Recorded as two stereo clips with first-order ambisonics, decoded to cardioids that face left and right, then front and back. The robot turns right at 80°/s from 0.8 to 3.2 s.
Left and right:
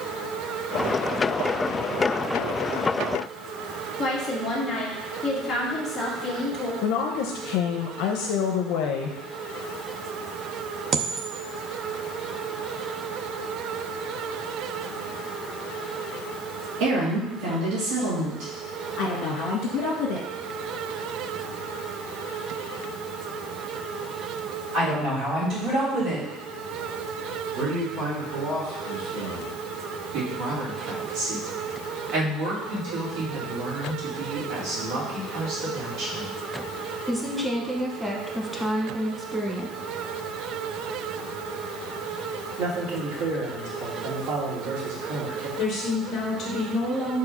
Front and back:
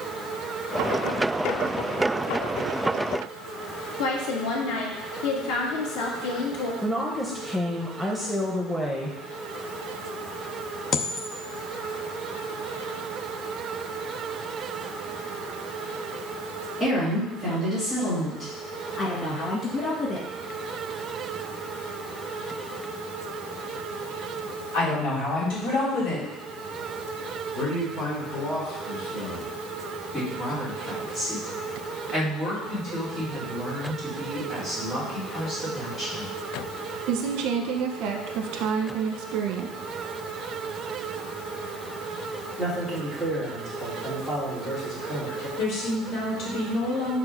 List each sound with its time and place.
4.0 s a woman speaking: 15° left, 2.0 m
6.8 s a woman speaking: 90° left, 0.6 m
10.9 s a dropped coin: 40° right, 0.5 m
16.8 s a woman speaking: 75° right, 2.5 m
19.0 s a woman speaking: 60° left, 1.7 m
24.7 s a woman speaking: 30° right, 4 m
27.6 s a man speaking: 45° right, 3 m
30.1 s a woman speaking: 65° right, 3.5 m
37.1 s a woman speaking: 175° right, 0.9 m
42.6 s a man speaking: 75° right, 2.5 m
45.6 s a woman speaking: 20° left, 2.5 m